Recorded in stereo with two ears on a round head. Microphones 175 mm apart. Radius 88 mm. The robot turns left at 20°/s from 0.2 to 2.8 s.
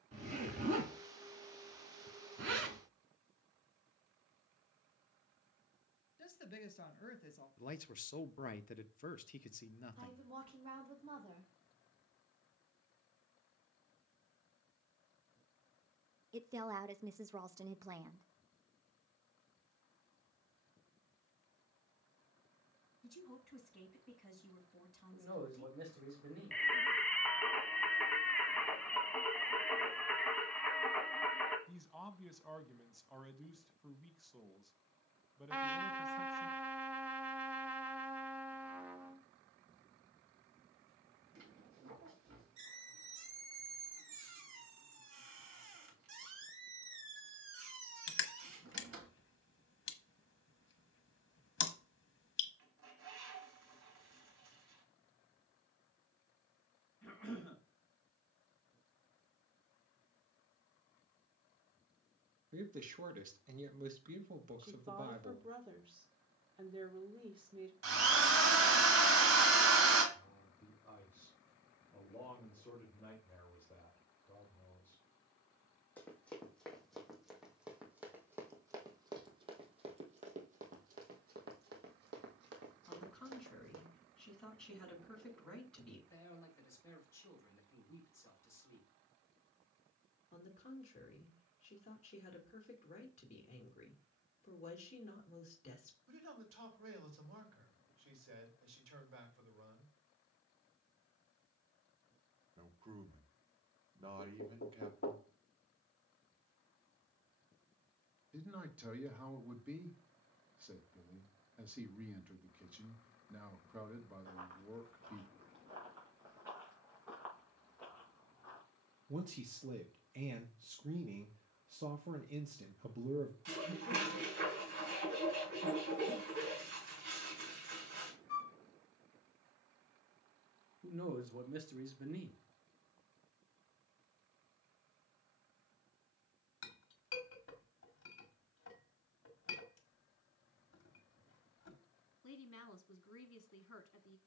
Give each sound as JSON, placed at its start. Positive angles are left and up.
{"t": 0.1, "sound": "a zipper", "side_deg": -35, "distance_m": 1.8}
{"t": 6.2, "sound": "a woman speaking", "side_deg": 45, "distance_m": 1.0}
{"t": 7.6, "sound": "a man speaking", "side_deg": 45, "distance_m": 0.6}
{"t": 10.0, "sound": "a woman speaking", "side_deg": -30, "distance_m": 4.0}
{"t": 16.3, "sound": "a woman speaking", "side_deg": -15, "distance_m": 0.5}
{"t": 23.0, "sound": "a woman speaking", "side_deg": 0, "distance_m": 6.0}
{"t": 25.1, "sound": "a man speaking", "side_deg": -60, "distance_m": 5.0}
{"t": 26.5, "sound": "singing", "side_deg": 5, "distance_m": 1.5}
{"t": 31.7, "sound": "a man speaking", "side_deg": 0, "distance_m": 0.9}
{"t": 35.5, "sound": "a trumpet", "side_deg": -5, "distance_m": 0.7}
{"t": 41.4, "sound": "a squeak", "side_deg": -75, "distance_m": 3.0}
{"t": 48.1, "sound": "crushing", "side_deg": 65, "distance_m": 1.2}
{"t": 52.6, "sound": "a bird", "side_deg": -70, "distance_m": 2.5}
{"t": 57.0, "sound": "a cough", "side_deg": 10, "distance_m": 6.5}
{"t": 62.5, "sound": "a man speaking", "side_deg": -45, "distance_m": 1.5}
{"t": 64.6, "sound": "a woman speaking", "side_deg": -25, "distance_m": 1.9}
{"t": 67.8, "sound": "a drill", "side_deg": -80, "distance_m": 3.0}
{"t": 70.1, "sound": "a man speaking", "side_deg": 10, "distance_m": 4.5}
{"t": 76.0, "sound": "running footsteps", "side_deg": 10, "distance_m": 3.0}
{"t": 82.9, "sound": "a woman speaking", "side_deg": 5, "distance_m": 6.5}
{"t": 86.1, "sound": "a man speaking", "side_deg": 15, "distance_m": 6.5}
{"t": 90.3, "sound": "a woman speaking", "side_deg": 35, "distance_m": 2.5}
{"t": 96.1, "sound": "a man speaking", "side_deg": -80, "distance_m": 3.5}
{"t": 102.6, "sound": "a man speaking", "side_deg": -25, "distance_m": 1.5}
{"t": 104.2, "sound": "knocking", "side_deg": 55, "distance_m": 1.6}
{"t": 108.3, "sound": "a man speaking", "side_deg": -10, "distance_m": 1.6}
{"t": 114.2, "sound": "running footsteps", "side_deg": -50, "distance_m": 5.5}
{"t": 119.1, "sound": "a man speaking", "side_deg": -40, "distance_m": 0.9}
{"t": 123.5, "sound": "dishes clattering", "side_deg": -60, "distance_m": 5.0}
{"t": 128.3, "sound": "a flute", "side_deg": 25, "distance_m": 3.0}
{"t": 130.8, "sound": "a man speaking", "side_deg": -45, "distance_m": 1.3}
{"t": 136.6, "sound": "a clink", "side_deg": 70, "distance_m": 1.6}
{"t": 142.2, "sound": "a woman speaking", "side_deg": 75, "distance_m": 1.4}